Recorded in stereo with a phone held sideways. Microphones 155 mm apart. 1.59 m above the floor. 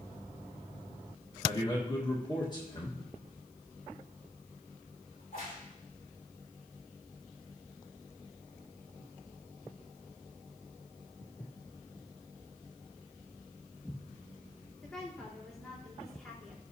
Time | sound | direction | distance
1.4 | a man speaking | 25° left (ahead or behind) | 1.6 m
5.2 | a crack | 65° left (ahead or behind) | 3 m
11.2 | footsteps | 10° left (ahead or behind) | 1.9 m
14.8 | a woman speaking | 5° left (ahead or behind) | 3.5 m